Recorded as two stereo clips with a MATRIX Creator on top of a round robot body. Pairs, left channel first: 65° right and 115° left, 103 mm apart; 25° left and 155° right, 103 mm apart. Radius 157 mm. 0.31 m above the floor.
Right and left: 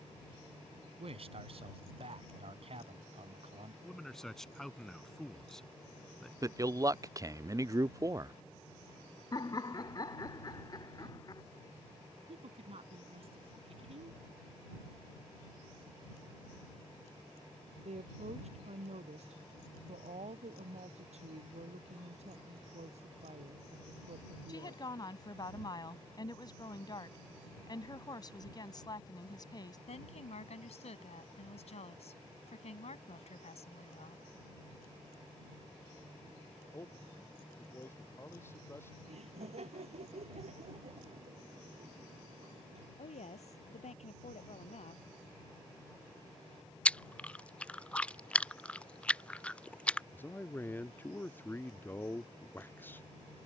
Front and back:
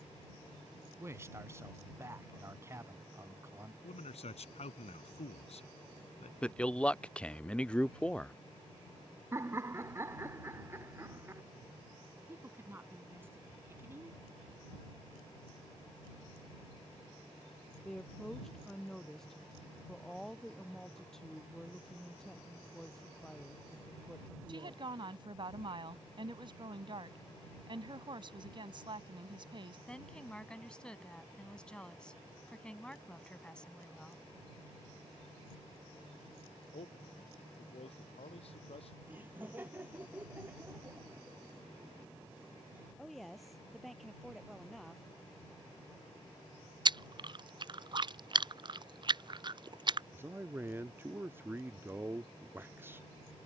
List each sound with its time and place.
1.0 s a man speaking: 135° left
3.8 s a man speaking: 20° left
6.4 s a man speaking: 95° left
9.3 s laughter: 100° right
12.3 s a woman speaking: 135° left
17.9 s a woman speaking: 110° left
24.5 s a woman speaking: 120° right
29.9 s a woman speaking: 60° right
36.7 s a man speaking: straight ahead
39.1 s laughter: 130° left
43.0 s a woman speaking: 70° right
46.9 s chewing: 145° right
50.1 s a man speaking: 115° right